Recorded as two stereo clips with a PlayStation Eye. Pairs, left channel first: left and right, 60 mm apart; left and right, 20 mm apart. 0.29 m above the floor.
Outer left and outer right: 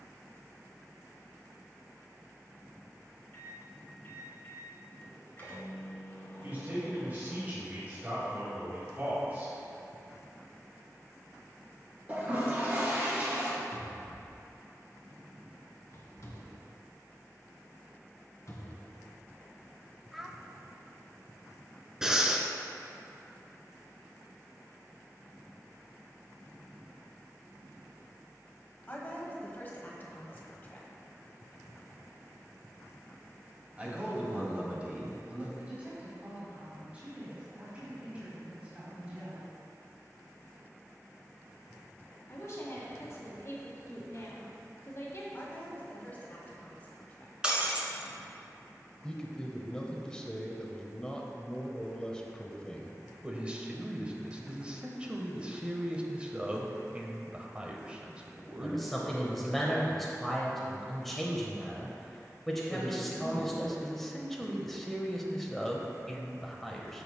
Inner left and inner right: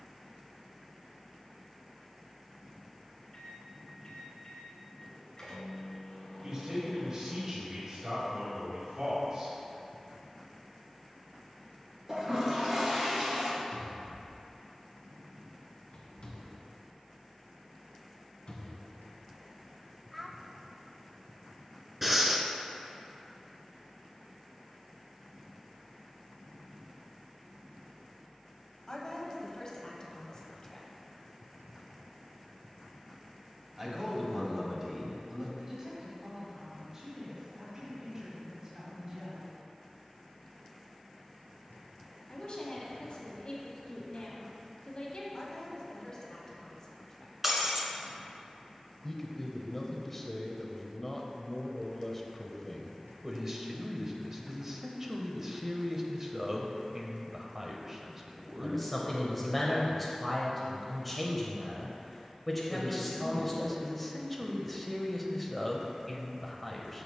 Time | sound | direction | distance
3.3 | a microwave | 35° left (ahead or behind) | 2.5 m
6.4 | a man speaking | 30° right (ahead or behind) | 1.8 m
12.1 | a toilet flushing | 25° right (ahead or behind) | 2.5 m
13.7 | a cupboard door | 55° left (ahead or behind) | 1.3 m
20.1 | a child speaking | 5° right (ahead or behind) | 0.5 m
22.0 | breathing | 5° right (ahead or behind) | 0.8 m
28.9 | a woman speaking | 35° left (ahead or behind) | 1.4 m
33.8 | a man speaking | 25° right (ahead or behind) | 2 m
35.6 | a woman speaking | 25° right (ahead or behind) | 2 m
42.3 | a woman speaking | 50° left (ahead or behind) | 1.9 m
45.3 | a woman speaking | 30° left (ahead or behind) | 1.7 m
47.4 | breaking glass | 15° right (ahead or behind) | 1.4 m
49.0 | a man speaking | 15° left (ahead or behind) | 0.9 m
53.2 | a man speaking | 20° right (ahead or behind) | 0.9 m
58.6 | a man speaking | 5° left (ahead or behind) | 0.9 m
62.7 | a man speaking | 5° left (ahead or behind) | 1.0 m